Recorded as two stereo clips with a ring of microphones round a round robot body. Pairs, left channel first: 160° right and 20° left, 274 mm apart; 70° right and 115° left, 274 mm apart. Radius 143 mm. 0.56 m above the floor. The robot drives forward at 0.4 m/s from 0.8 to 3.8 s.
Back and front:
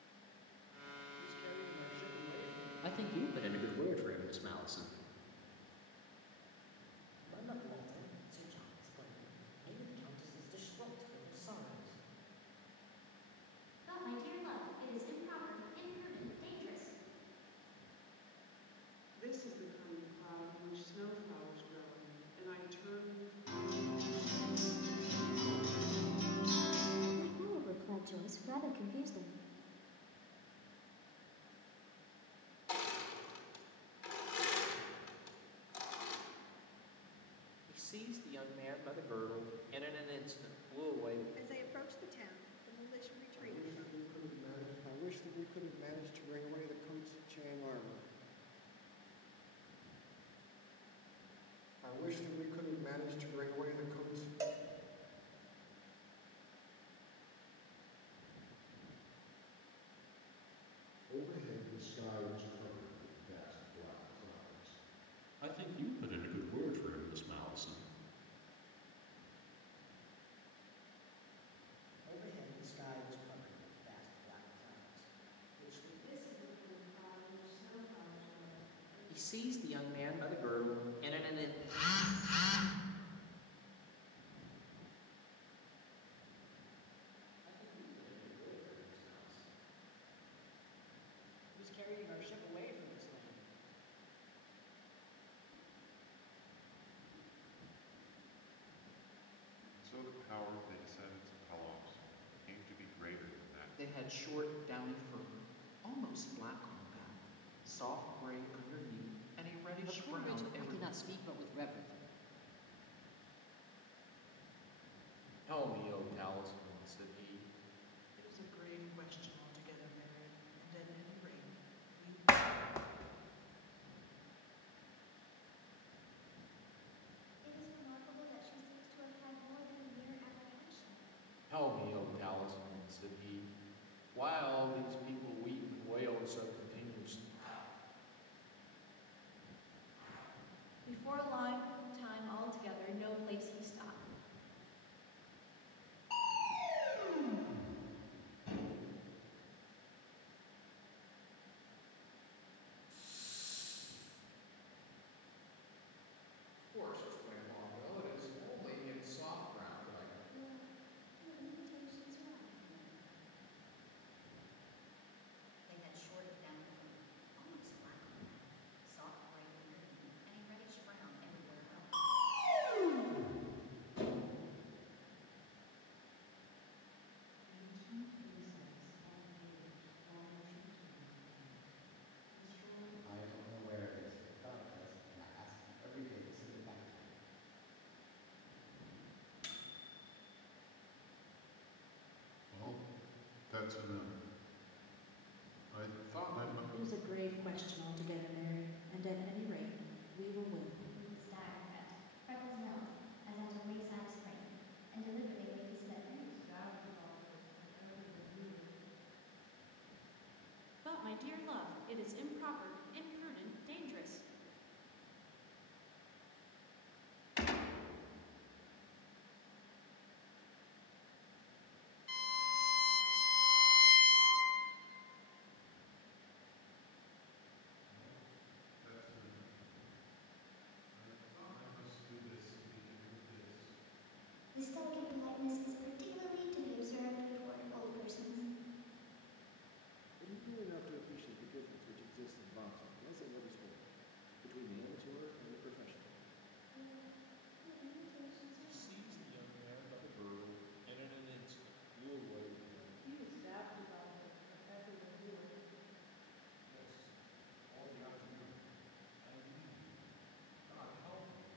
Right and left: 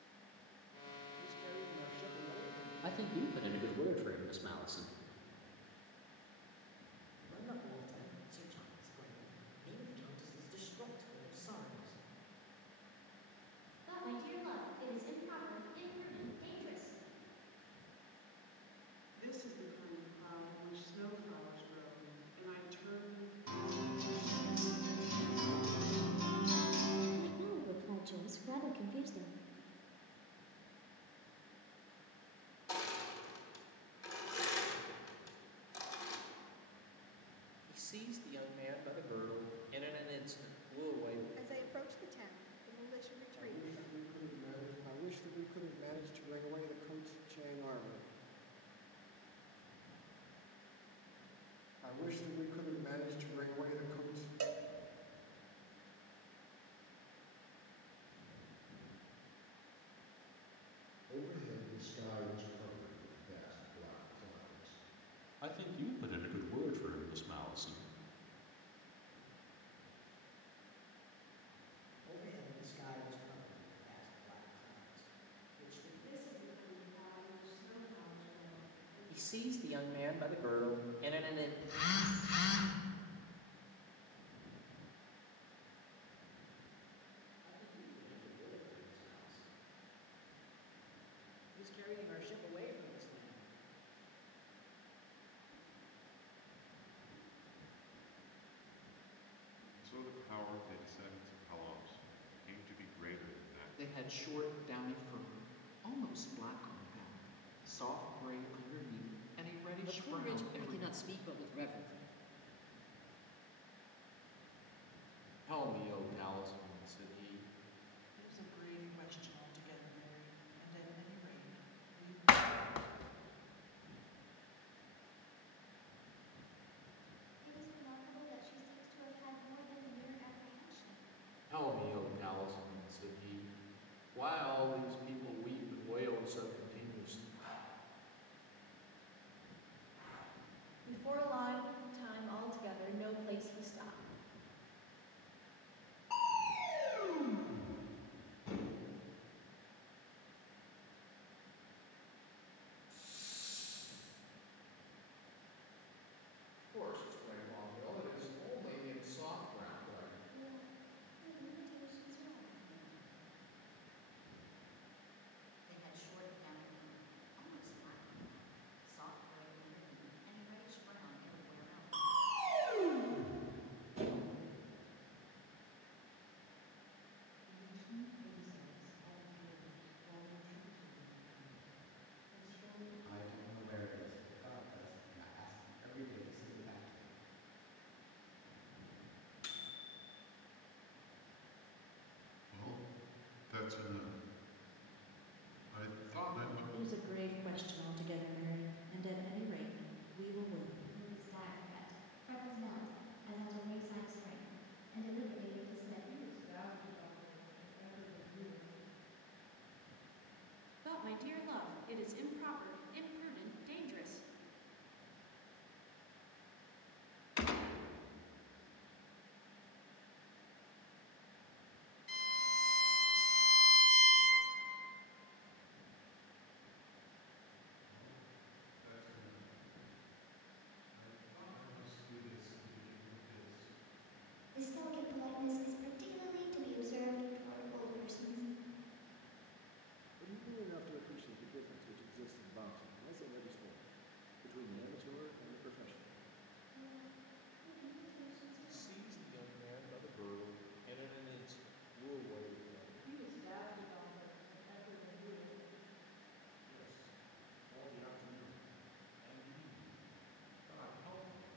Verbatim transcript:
I think you've put in a good word for him, Miss Mallison. None of the letter, Sir Charles groaned. May have counted as destructive or signs. Oh, my dear love, it is improper, imprudent, dangerous. This is the kind of cloud in which snowflowers grow, and I turn... What now? Replied Joyce, rather confused at him. He seized the young man by the girdle, and in an instant flew away with him. As they approached the town, the militia retreated. I wish that we could have managed to bring away the coats of chain armor. I wish that we could have managed to bring away the coats. Overhead, the sky was covered with vast black clouds. I think you put in a good word for him, Miss Mallison. Overhead, the sky was covered with vast black clouds. Which this is the kind of cloud in which snowflowers grow. He seized the young man by the girdle, and in an instant... Who's carrying our ship away from this land? And so the power of the descendants of Pelops came to be greater than that. They had short, downy fur, almost black on the back, soft gray underneath, and a reddish brown everywhere. I cannot speak but with reverence. Tell me, O talisman, said he. It is a grave question altogether, Mary, and at any rate, we... It is remarkable that she seems to have had more than a mere apprehension. Tell me, O talisman, said he, why all these people weep and wail so continuously? Before a long time altogether, in no place he stopped. Of course, explained Longbill, it is only in soft ground that I can... Your, your limitations are obvious. They had short, downy fur, almost black on them, soft gray underneath, and a reddish brown everywhere else. Ancient insects all perished while the tributaries remained. The struggle... I don't know where it is. The God does, and I ask him every day to send it back to me. Well, that's enough. I thought I might... It is a grave question altogether, Mary, and at any rate, we will win. With this dire effect, Freckles knelt, as at a wayside spring, and deliberated his letter. He was doubtful about this, whatever they do. But, my dear love, it is improper, imprudent, dangerous. This delicate politeness is particularly to be observed toward older persons. But he knew enough to appreciate the difference which exists in boxing, as in every sport, between the amateur and the professional. He seized the young man by the girdle, and in an instant flew away with him. He was doubtful about this, whatever they do. Yes, all the afternoon, and the evening. God help me.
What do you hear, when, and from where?
1.2 s a man speaking: 175° left, 0.9 m; by 2.7 s straight behind, 1.3 m
2.8 s a man speaking: 175° left, 0.7 m; by 5.0 s straight behind, 0.9 m
7.2 s a man speaking: 175° left, 2.5 m
13.9 s a woman speaking: 175° right, 2.5 m
19.2 s a woman speaking: 130° left, 2 m
23.5 s a guitar: 160° left, 3.5 m
27.2 s a woman speaking: 90° left, 0.6 m
32.7 s crushing: 145° right, 1.2 m
37.7 s a man speaking: 105° left, 0.8 m
41.4 s a woman speaking: straight behind, 0.7 m
43.4 s a man speaking: 150° right, 1.3 m
44.8 s a man speaking: 160° left, 0.7 m
51.8 s a man speaking: 145° right, 1.4 m
54.4 s a cowbell: 100° left, 0.8 m
61.1 s a man speaking: 150° left, 1.4 m
65.4 s a man speaking: 50° left, 0.9 m
72.1 s a man speaking: 175° left, 2.5 m
76.0 s a woman speaking: 165° left, 3.5 m
79.1 s a man speaking: 170° right, 1.0 m
81.6 s a phone buzzing: 120° right, 0.7 m
87.4 s a man speaking: 175° left, 2.5 m
91.5 s a man speaking: 120° right, 1.5 m
95.5 s a whoosh: 135° right, 2.5 m
99.8 s a man speaking: 110° right, 0.9 m
103.8 s a woman speaking: 120° right, 1.2 m
109.9 s a man speaking: 95° right, 0.9 m
115.5 s a man speaking: 125° right, 1.1 m
118.2 s a woman speaking: 145° right, 1.5 m
122.3 s a door slam: 80° right, 0.6 m
127.4 s a woman speaking: 135° right, 1.8 m
131.5 s a man speaking: 170° left, 1.5 m
137.3 s a zipper: 155° right, 3.5 m
140.9 s a woman speaking: 170° right, 1.8 m
146.1 s crushing: 110° right, 0.9 m
152.9 s a hiss: 135° right, 2.5 m
156.6 s a man speaking: 120° right, 2.5 m
160.3 s a woman speaking: 160° left, 3 m
165.7 s a woman speaking: 140° right, 2.5 m
171.9 s crushing: 170° left, 0.9 m
177.5 s a woman speaking: 170° right, 2.5 m
183.1 s a man speaking: 130° left, 1.5 m
189.4 s a microwave: 115° right, 1.0 m
192.5 s a man speaking: 130° left, 1.5 m
196.7 s a woman speaking: 150° left, 1.0 m
200.9 s a woman speaking: 135° right, 2.5 m
206.1 s a woman speaking: 125° right, 2.0 m
210.8 s a woman speaking: 80° left, 1.0 m
217.4 s a gunshot: 110° right, 0.9 m
222.1 s a violin: 120° right, 1.8 m
227.9 s a man speaking: 160° left, 3 m
234.5 s a woman speaking: 170° left, 3 m
240.2 s a man speaking: 165° left, 0.7 m
246.7 s a woman speaking: 150° left, 3 m
248.6 s a man speaking: 15° right, 1.0 m
253.0 s a woman speaking: 165° left, 1.7 m
256.7 s a man speaking: 130° right, 2.5 m